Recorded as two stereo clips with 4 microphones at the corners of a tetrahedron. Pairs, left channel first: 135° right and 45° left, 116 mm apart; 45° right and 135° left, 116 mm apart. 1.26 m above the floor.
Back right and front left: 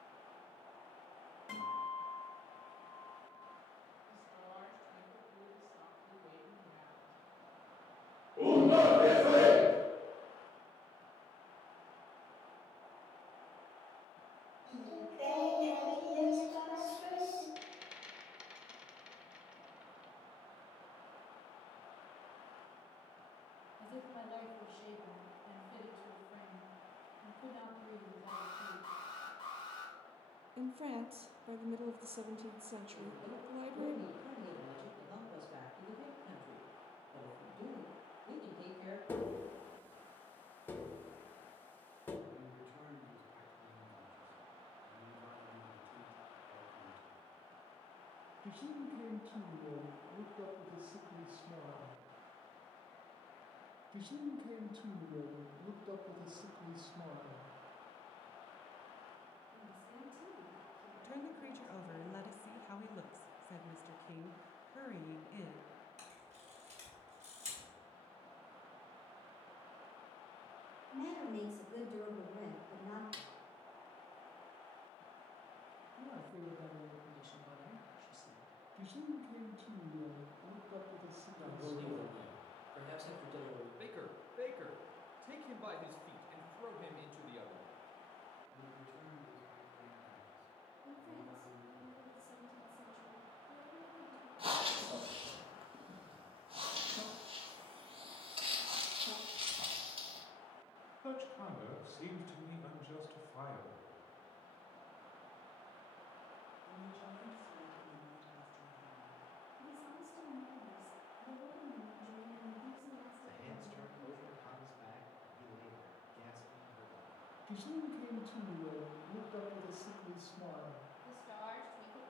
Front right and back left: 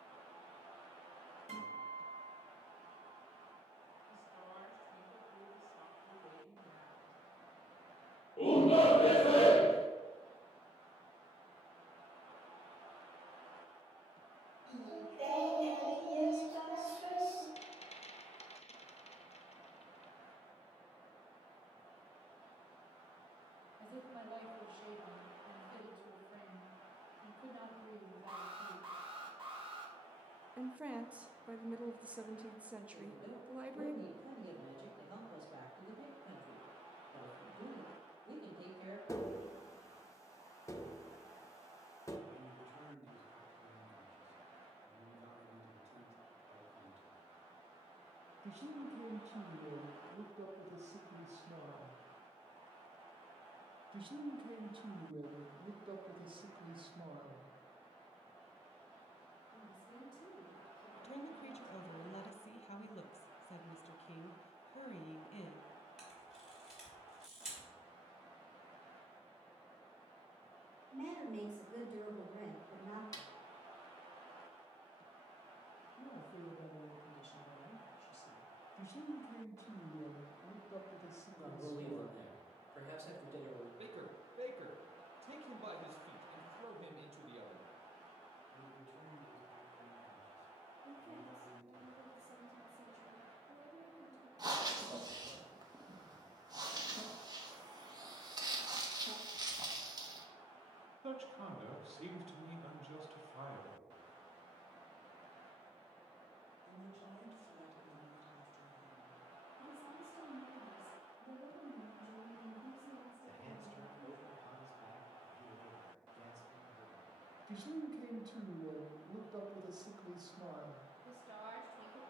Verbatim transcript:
In France, by the middle of the seventeenth century, the library... We need plenty of magic to help us back to the big country. But if we do, we can take care of it. The King came to me and looked up with a sickly smile. The King came to me and looked up with a sickly smile. Turn the creature over and let us see how he looks, said Mister King, hurrying in. Madder makes a good durable red, but not... I'm not afraid of that old condition, Madder, she said. The King came to me and looked up with a sickly smile. We'll leave him there. Perhaps after dinner... Baker! Baker! Take him by his feet and throw him into the oven. We returned to In France, in the middle of the seventeenth century, such conduct seems to me unjustifiable. And the giant fled and went after him. It is almost a madness. The little man joined an enthusiastic... The hands turned over upon his back, he lay there, gasping for breath. The King came to and looked up with a sickly smile. The stars twinkled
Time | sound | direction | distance
1.5 | a guitar | 130° left | 3.5 m
4.1 | a woman speaking | 70° left | 3.5 m
8.4 | a shout | 20° right | 0.6 m
14.7 | singing | 105° left | 3.5 m
17.6 | a rattle | 35° right | 0.7 m
23.8 | a woman speaking | straight behind | 2 m
28.3 | an alarm | 175° left | 2 m
30.6 | a woman speaking | 60° left | 0.7 m
32.9 | a woman speaking | 95° left | 2 m
39.1 | tapping | 80° right | 0.6 m
42.3 | a man speaking | 120° left | 2.5 m
48.4 | a man speaking | 120° left | 1.1 m
53.9 | a man speaking | 95° left | 1.1 m
59.5 | a woman speaking | 10° left | 1.4 m
61.0 | a woman speaking | 65° right | 0.7 m
66.0 | a camera shutter | 50° left | 3 m
70.9 | a woman speaking | 150° left | 2.5 m
73.1 | a snare drum | 10° left | 1.1 m
76.0 | a woman speaking | 10° right | 1.7 m
78.8 | a man speaking | 20° left | 0.9 m
81.4 | a man speaking | 70° left | 2.5 m
83.8 | a man speaking | 120° left | 1.2 m
88.5 | a man speaking | 125° left | 3.5 m
90.8 | a woman speaking | 140° left | 2.5 m
94.4 | breathing | 80° left | 1.2 m
101.0 | a man speaking | 160° left | 1.7 m
106.6 | a woman speaking | 120° left | 4 m
109.6 | a woman speaking | 110° left | 3 m
113.3 | a man speaking | 125° left | 2.5 m
117.5 | a man speaking | 170° right | 1.5 m
121.0 | a woman speaking | 155° left | 1.1 m